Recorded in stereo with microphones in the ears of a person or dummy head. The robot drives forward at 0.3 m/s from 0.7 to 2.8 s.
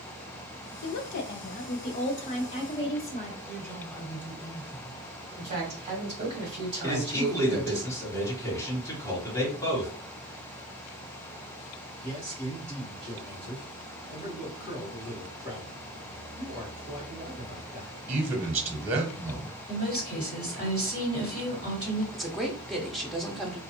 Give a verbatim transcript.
He looked at Edna with the old-time aggravating smile. In fact, having spoken a few times... It is equally the business of education to cultivate both. Yes, indeed, Joe answered. Everett looked curled a little proud. You are quite right about that. Evidence to that, no. In most cases, I have seen a few alternate... It's a great pity she doesn't come to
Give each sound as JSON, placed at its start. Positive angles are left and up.
{"t": 0.8, "sound": "a woman speaking", "side_deg": 75, "distance_m": 0.5}
{"t": 3.5, "sound": "a woman speaking", "side_deg": 10, "distance_m": 1.9}
{"t": 5.4, "sound": "a man speaking", "side_deg": -30, "distance_m": 1.3}
{"t": 6.8, "sound": "a man speaking", "side_deg": 25, "distance_m": 1.1}
{"t": 12.0, "sound": "a man speaking", "side_deg": 35, "distance_m": 1.2}
{"t": 18.1, "sound": "a man speaking", "side_deg": -10, "distance_m": 0.5}
{"t": 19.7, "sound": "a woman speaking", "side_deg": 30, "distance_m": 1.6}
{"t": 22.1, "sound": "a woman speaking", "side_deg": 0, "distance_m": 0.5}